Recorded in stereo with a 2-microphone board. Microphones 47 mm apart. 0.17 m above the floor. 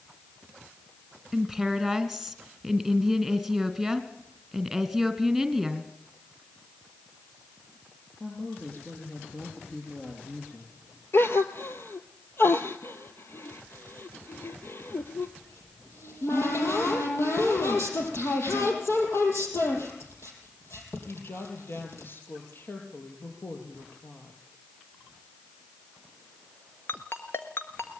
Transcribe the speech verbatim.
in paradise, in Indian Ethiopia, in Ethiopian India. How old is it? Because we have lots of people who are abusing. Mama, Stift halten. Zettel und Stift. He jotted down his score carefully before he replied.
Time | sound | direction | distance
1.3 | a woman speaking | 5° right (ahead or behind) | 1.7 m
8.2 | a woman speaking | 40° left (ahead or behind) | 4.5 m
11.1 | a gasp | 60° left (ahead or behind) | 1.4 m
15.4 | a cupboard door | 70° left (ahead or behind) | 4.5 m
21.1 | a woman speaking | 50° left (ahead or behind) | 4.5 m
26.9 | a ringtone | 55° left (ahead or behind) | 1.7 m